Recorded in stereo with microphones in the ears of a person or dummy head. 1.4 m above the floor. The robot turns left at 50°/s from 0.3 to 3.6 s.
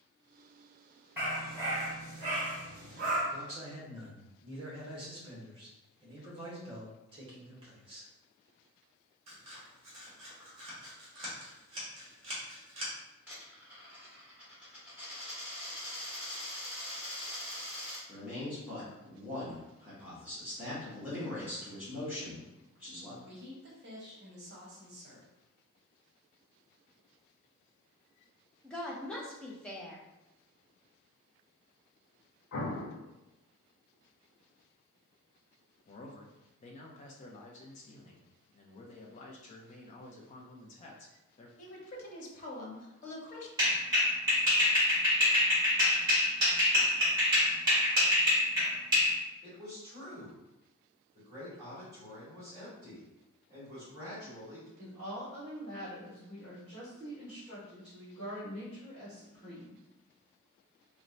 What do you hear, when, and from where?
1.2 s a dog barking: 10° right, 1.4 m; by 3.2 s 110° right, 1.4 m
3.3 s a man speaking: 45° right (ahead or behind), 1.1 m; by 8.1 s 30° right (ahead or behind), 1.1 m
9.3 s scissors: 35° right (ahead or behind), 1.2 m
13.3 s a dropped coin: 10° right (ahead or behind), 1.8 m
18.1 s a man speaking: 10° right (ahead or behind), 1.0 m
23.2 s a woman speaking: 60° right (ahead or behind), 0.8 m
28.6 s a woman speaking: centre (ahead or behind), 0.6 m
32.5 s an explosion: 70° left (ahead or behind), 1.1 m
35.9 s a man speaking: 35° left (ahead or behind), 0.6 m
41.6 s a woman speaking: 45° left (ahead or behind), 0.8 m
43.6 s a clap: 25° right (ahead or behind), 1.6 m
49.4 s a man speaking: 25° right (ahead or behind), 2.0 m
54.8 s a woman speaking: 5° right (ahead or behind), 1.7 m